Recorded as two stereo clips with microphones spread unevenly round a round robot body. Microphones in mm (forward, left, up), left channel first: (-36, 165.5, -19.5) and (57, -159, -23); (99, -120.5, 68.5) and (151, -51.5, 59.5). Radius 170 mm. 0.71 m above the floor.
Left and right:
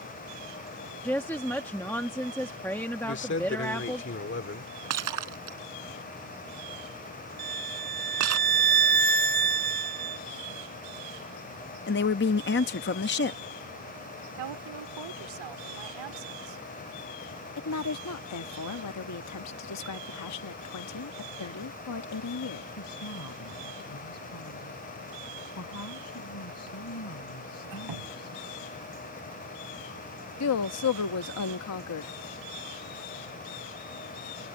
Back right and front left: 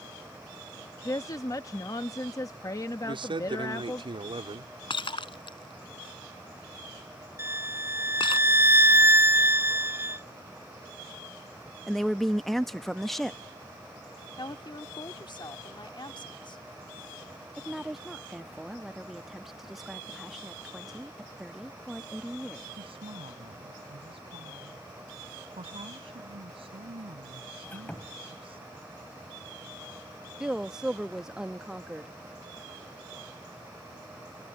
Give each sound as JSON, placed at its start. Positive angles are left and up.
{"t": 1.0, "sound": "a woman speaking", "azimuth_deg": -170}
{"t": 3.0, "sound": "a man speaking", "azimuth_deg": 50}
{"t": 4.9, "sound": "breaking glass", "azimuth_deg": -110}
{"t": 7.4, "sound": "a violin", "azimuth_deg": -10}
{"t": 11.9, "sound": "a woman speaking", "azimuth_deg": 140}
{"t": 14.4, "sound": "a woman speaking", "azimuth_deg": -95}
{"t": 17.6, "sound": "a woman speaking", "azimuth_deg": 135}
{"t": 22.8, "sound": "a woman speaking", "azimuth_deg": 60}
{"t": 27.6, "sound": "a squeak", "azimuth_deg": -55}
{"t": 30.4, "sound": "a woman speaking", "azimuth_deg": 130}